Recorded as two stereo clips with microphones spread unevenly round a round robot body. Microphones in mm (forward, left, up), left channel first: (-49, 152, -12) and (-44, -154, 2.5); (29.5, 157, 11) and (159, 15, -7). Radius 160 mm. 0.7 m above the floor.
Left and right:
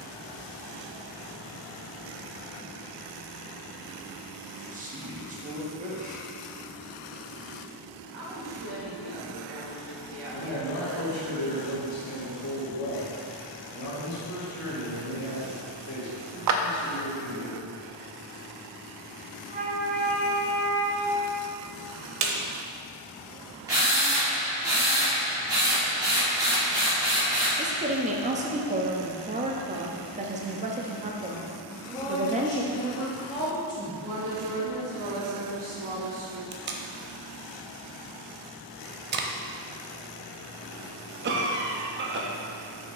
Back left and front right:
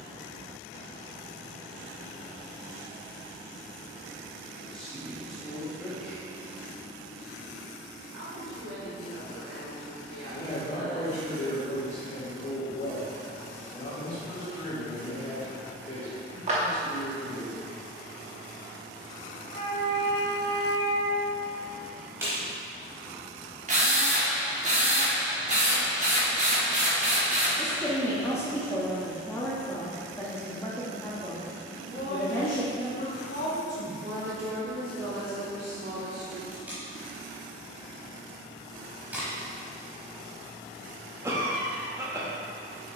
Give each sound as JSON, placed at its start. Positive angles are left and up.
{"t": 4.7, "sound": "a man speaking", "azimuth_deg": -130, "distance_m": 0.9}
{"t": 8.1, "sound": "a woman speaking", "azimuth_deg": -70, "distance_m": 2.0}
{"t": 10.3, "sound": "a man speaking", "azimuth_deg": 85, "distance_m": 2.0}
{"t": 16.5, "sound": "a clap", "azimuth_deg": -100, "distance_m": 0.5}
{"t": 19.5, "sound": "a flute", "azimuth_deg": -65, "distance_m": 1.8}
{"t": 22.2, "sound": "a snare drum", "azimuth_deg": -130, "distance_m": 0.8}
{"t": 23.7, "sound": "a drill", "azimuth_deg": -10, "distance_m": 1.9}
{"t": 27.6, "sound": "a woman speaking", "azimuth_deg": -150, "distance_m": 0.7}
{"t": 31.7, "sound": "a man speaking", "azimuth_deg": 165, "distance_m": 1.3}
{"t": 34.0, "sound": "a woman speaking", "azimuth_deg": -60, "distance_m": 1.2}
{"t": 36.5, "sound": "tape being pulled", "azimuth_deg": -135, "distance_m": 0.6}
{"t": 41.2, "sound": "a cough", "azimuth_deg": -100, "distance_m": 0.7}